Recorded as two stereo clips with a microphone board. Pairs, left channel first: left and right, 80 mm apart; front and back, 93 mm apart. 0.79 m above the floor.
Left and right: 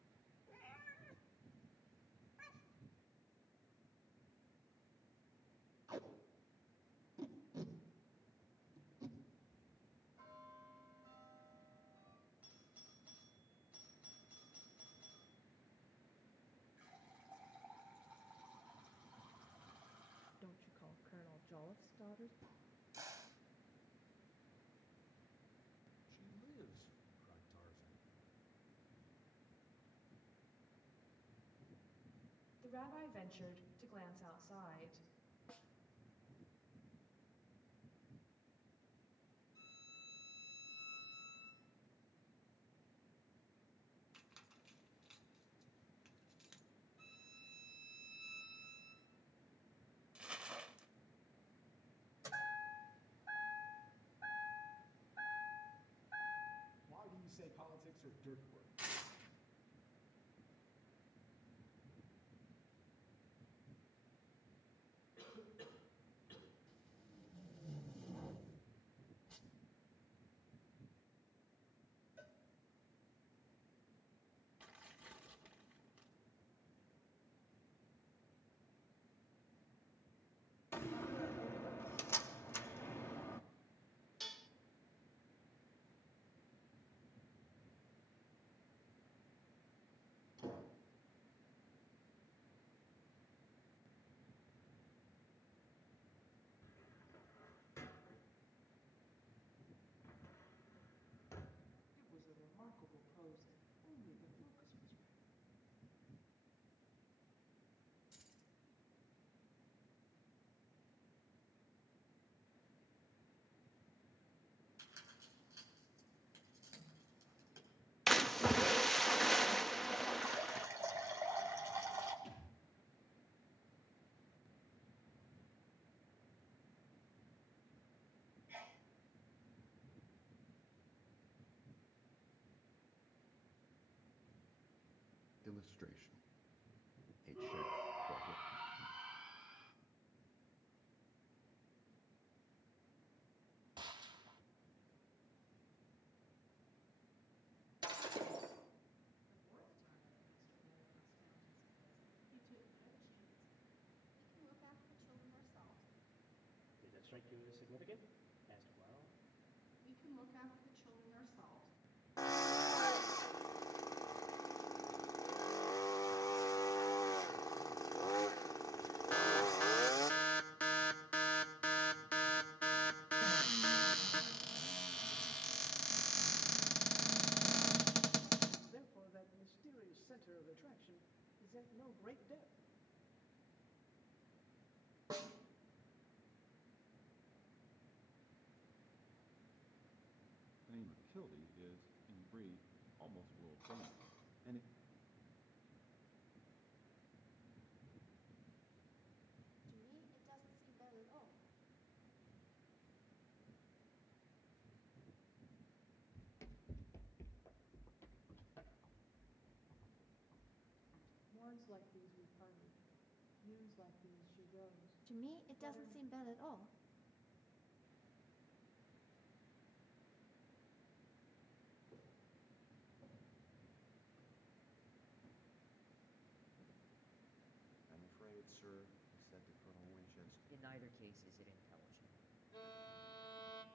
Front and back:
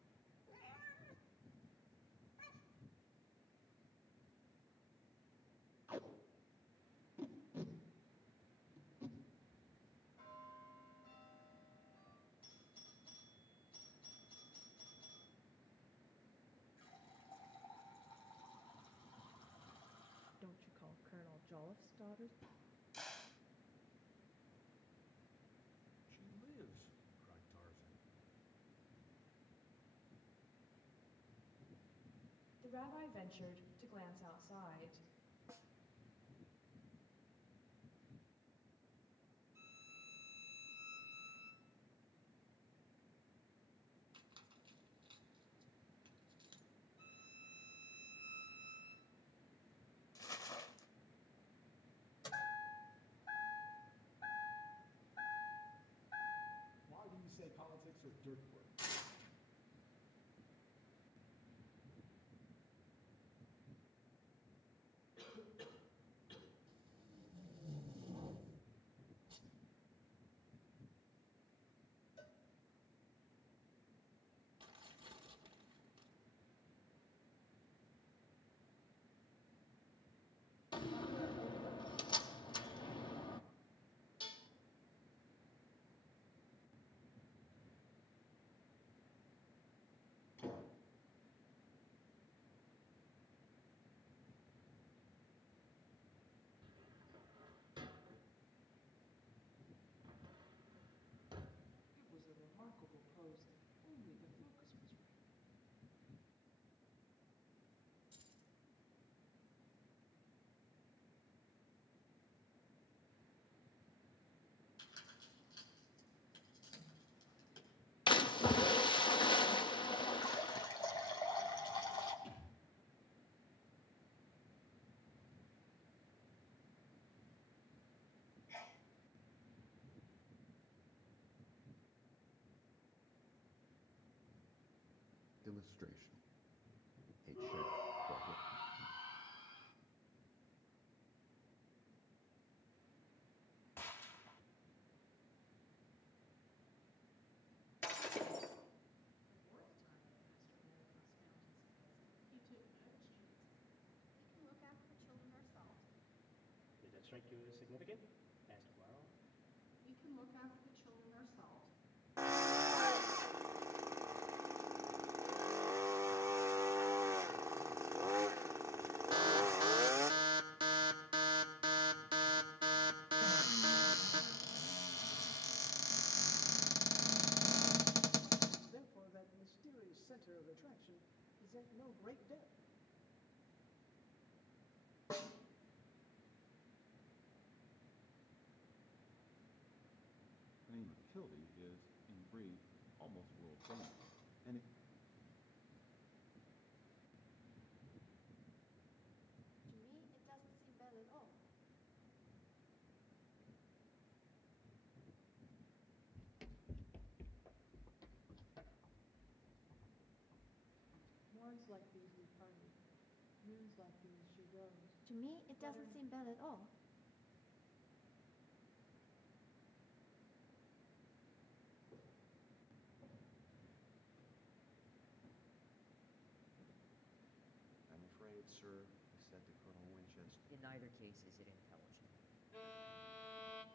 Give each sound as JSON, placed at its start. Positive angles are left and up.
{"t": 0.5, "sound": "a cat meowing", "azimuth_deg": 25, "distance_m": 1.5}
{"t": 5.9, "sound": "tape being pulled", "azimuth_deg": -120, "distance_m": 1.5}
{"t": 9.3, "sound": "a bell", "azimuth_deg": -45, "distance_m": 6.0}
{"t": 12.4, "sound": "a doorbell", "azimuth_deg": -15, "distance_m": 5.0}
{"t": 16.8, "sound": "a running tap", "azimuth_deg": -15, "distance_m": 3.0}
{"t": 20.4, "sound": "a woman speaking", "azimuth_deg": 125, "distance_m": 0.6}
{"t": 22.4, "sound": "a crack", "azimuth_deg": -80, "distance_m": 0.8}
{"t": 26.1, "sound": "a man speaking", "azimuth_deg": 65, "distance_m": 1.5}
{"t": 32.6, "sound": "a woman speaking", "azimuth_deg": 15, "distance_m": 4.0}
{"t": 35.5, "sound": "a snare drum", "azimuth_deg": 155, "distance_m": 0.7}
{"t": 39.5, "sound": "a violin", "azimuth_deg": 120, "distance_m": 1.4}
{"t": 44.1, "sound": "a squeak", "azimuth_deg": -170, "distance_m": 0.7}
{"t": 47.0, "sound": "a violin", "azimuth_deg": 5, "distance_m": 4.5}
{"t": 50.1, "sound": "crumpling", "azimuth_deg": -20, "distance_m": 0.6}
{"t": 52.2, "sound": "a chime", "azimuth_deg": -40, "distance_m": 3.5}
{"t": 56.9, "sound": "a man speaking", "azimuth_deg": -5, "distance_m": 4.5}
{"t": 58.8, "sound": "tearing paper", "azimuth_deg": -20, "distance_m": 2.5}
{"t": 65.2, "sound": "a cough", "azimuth_deg": 30, "distance_m": 4.0}
{"t": 66.7, "sound": "tape being pulled", "azimuth_deg": 175, "distance_m": 1.6}
{"t": 72.2, "sound": "a cowbell", "azimuth_deg": -20, "distance_m": 1.6}
{"t": 74.6, "sound": "tearing paper", "azimuth_deg": -160, "distance_m": 1.6}
{"t": 80.7, "sound": "a door slam", "azimuth_deg": 30, "distance_m": 0.7}
{"t": 84.2, "sound": "dishes clattering", "azimuth_deg": 5, "distance_m": 0.9}
{"t": 90.4, "sound": "a door slam", "azimuth_deg": -65, "distance_m": 6.0}
{"t": 96.6, "sound": "a cupboard door", "azimuth_deg": 145, "distance_m": 0.6}
{"t": 102.0, "sound": "a woman speaking", "azimuth_deg": 35, "distance_m": 5.0}
{"t": 108.1, "sound": "keys jangling", "azimuth_deg": -170, "distance_m": 2.0}
{"t": 114.8, "sound": "a squeak", "azimuth_deg": -40, "distance_m": 3.0}
{"t": 118.1, "sound": "a splash", "azimuth_deg": 5, "distance_m": 0.6}
{"t": 120.2, "sound": "a running tap", "azimuth_deg": -35, "distance_m": 1.8}
{"t": 122.2, "sound": "a thud", "azimuth_deg": 0, "distance_m": 9.0}
{"t": 128.5, "sound": "a sneeze", "azimuth_deg": -40, "distance_m": 0.5}
{"t": 135.4, "sound": "a man speaking", "azimuth_deg": -165, "distance_m": 0.7}
{"t": 137.3, "sound": "a shout", "azimuth_deg": -10, "distance_m": 1.7}
{"t": 143.8, "sound": "a gunshot", "azimuth_deg": -65, "distance_m": 0.7}
{"t": 147.8, "sound": "breaking glass", "azimuth_deg": -65, "distance_m": 3.5}
{"t": 149.3, "sound": "a woman speaking", "azimuth_deg": -35, "distance_m": 7.5}
{"t": 154.2, "sound": "a woman speaking", "azimuth_deg": -65, "distance_m": 5.0}
{"t": 156.8, "sound": "a man speaking", "azimuth_deg": -90, "distance_m": 1.6}
{"t": 159.8, "sound": "a woman speaking", "azimuth_deg": -5, "distance_m": 7.0}
{"t": 162.2, "sound": "a drill", "azimuth_deg": 125, "distance_m": 0.5}
{"t": 169.1, "sound": "an alarm", "azimuth_deg": 165, "distance_m": 1.1}
{"t": 173.2, "sound": "a cupboard door", "azimuth_deg": 20, "distance_m": 1.1}
{"t": 178.7, "sound": "a man speaking", "azimuth_deg": 25, "distance_m": 1.6}
{"t": 185.1, "sound": "a snare drum", "azimuth_deg": -55, "distance_m": 2.5}
{"t": 190.7, "sound": "a man speaking", "azimuth_deg": -45, "distance_m": 0.7}
{"t": 193.6, "sound": "a drawer", "azimuth_deg": 20, "distance_m": 2.5}
{"t": 199.7, "sound": "a woman speaking", "azimuth_deg": -70, "distance_m": 2.5}
{"t": 206.2, "sound": "running footsteps", "azimuth_deg": 110, "distance_m": 0.9}
{"t": 211.3, "sound": "a woman speaking", "azimuth_deg": 50, "distance_m": 1.5}
{"t": 215.1, "sound": "a woman speaking", "azimuth_deg": 40, "distance_m": 0.8}
{"t": 221.9, "sound": "footsteps", "azimuth_deg": -50, "distance_m": 8.0}
{"t": 227.9, "sound": "a man speaking", "azimuth_deg": 120, "distance_m": 1.0}
{"t": 230.5, "sound": "a man speaking", "azimuth_deg": -130, "distance_m": 0.7}
{"t": 232.5, "sound": "a violin", "azimuth_deg": 65, "distance_m": 2.0}